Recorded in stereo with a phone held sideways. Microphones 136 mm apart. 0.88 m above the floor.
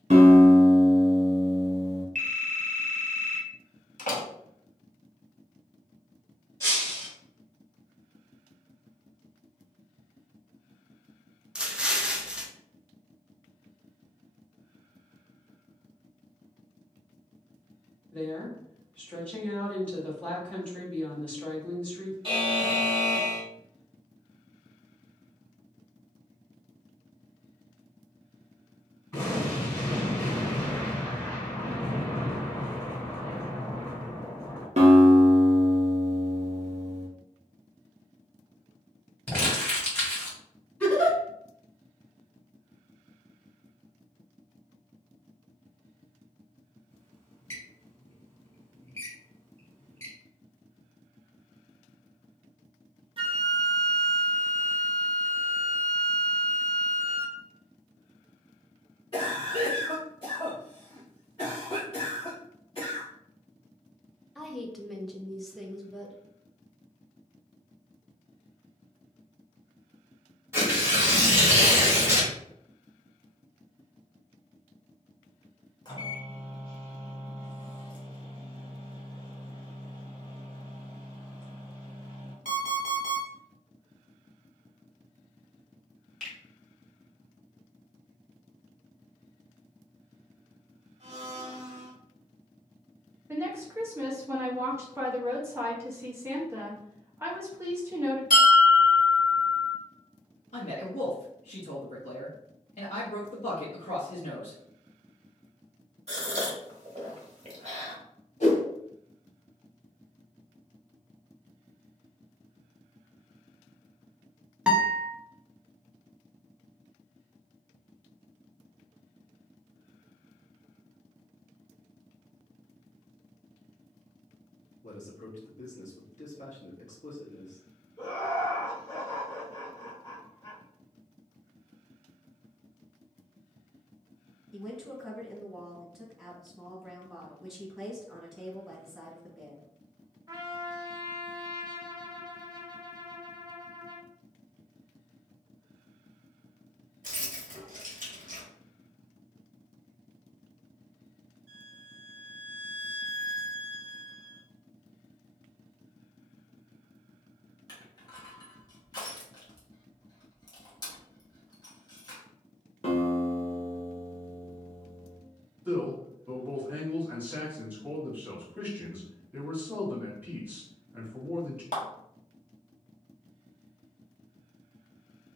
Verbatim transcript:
There, stretching out into the flat country beyond the straggling street. I hate to mention these things, but next Christmas, when I walked by the roadside to see Santa, I was pleased to note... I met a wolf, she told the bricklayer, and I broke the bucket across his nose. Let us approach the business with dispassionate explicitness. He went to a cupboard in the wall and took out a small brown bottle, which he placed on a table by the side of the bed. Still, though both Angles and Saxons called themselves Christians, they were seldom at peace, and for more than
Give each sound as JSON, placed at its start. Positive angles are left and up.
{"t": 0.1, "sound": "a guitar", "side_deg": -60, "distance_m": 1.6}
{"t": 2.1, "sound": "a phone ringing", "side_deg": -65, "distance_m": 0.6}
{"t": 4.0, "sound": "a door slam", "side_deg": 75, "distance_m": 0.7}
{"t": 6.6, "sound": "breaking glass", "side_deg": 20, "distance_m": 1.7}
{"t": 11.6, "sound": "an explosion", "side_deg": -5, "distance_m": 0.5}
{"t": 18.1, "sound": "a woman speaking", "side_deg": 10, "distance_m": 1.7}
{"t": 22.2, "sound": "a buzzer", "side_deg": -40, "distance_m": 1.2}
{"t": 29.1, "sound": "an explosion", "side_deg": 20, "distance_m": 1.8}
{"t": 34.8, "sound": "a guitar", "side_deg": -55, "distance_m": 0.8}
{"t": 39.3, "sound": "crumpling", "side_deg": 15, "distance_m": 1.7}
{"t": 40.8, "sound": "a giggle", "side_deg": 10, "distance_m": 1.8}
{"t": 46.9, "sound": "a squeak", "side_deg": 20, "distance_m": 1.9}
{"t": 53.2, "sound": "a flute", "side_deg": -40, "distance_m": 0.7}
{"t": 59.1, "sound": "a cough", "side_deg": 30, "distance_m": 1.5}
{"t": 64.3, "sound": "a woman speaking", "side_deg": 0, "distance_m": 0.7}
{"t": 70.5, "sound": "tearing paper", "side_deg": -20, "distance_m": 1.3}
{"t": 75.8, "sound": "a microwave", "side_deg": 30, "distance_m": 0.9}
{"t": 82.5, "sound": "an alarm clock", "side_deg": 75, "distance_m": 1.7}
{"t": 86.2, "sound": "a finger snap", "side_deg": 5, "distance_m": 1.4}
{"t": 91.0, "sound": "a blender", "side_deg": -50, "distance_m": 0.9}
{"t": 93.3, "sound": "a woman speaking", "side_deg": -20, "distance_m": 1.0}
{"t": 98.3, "sound": "a bell", "side_deg": 80, "distance_m": 1.3}
{"t": 100.5, "sound": "a man speaking", "side_deg": 65, "distance_m": 0.9}
{"t": 106.1, "sound": "a gasp", "side_deg": -55, "distance_m": 1.2}
{"t": 108.4, "sound": "a whoosh", "side_deg": 65, "distance_m": 1.4}
{"t": 114.7, "sound": "a guitar", "side_deg": -5, "distance_m": 0.7}
{"t": 124.8, "sound": "a man speaking", "side_deg": 60, "distance_m": 1.1}
{"t": 128.0, "sound": "laughter", "side_deg": 20, "distance_m": 1.6}
{"t": 134.5, "sound": "a woman speaking", "side_deg": -5, "distance_m": 1.4}
{"t": 140.3, "sound": "a trumpet", "side_deg": -25, "distance_m": 0.7}
{"t": 147.0, "sound": "keys jangling", "side_deg": -80, "distance_m": 1.0}
{"t": 151.5, "sound": "a violin", "side_deg": 10, "distance_m": 1.8}
{"t": 157.7, "sound": "crushing", "side_deg": 30, "distance_m": 1.1}
{"t": 162.8, "sound": "a guitar", "side_deg": 50, "distance_m": 0.9}
{"t": 165.7, "sound": "a man speaking", "side_deg": -10, "distance_m": 1.3}
{"t": 171.7, "sound": "a clap", "side_deg": 70, "distance_m": 1.3}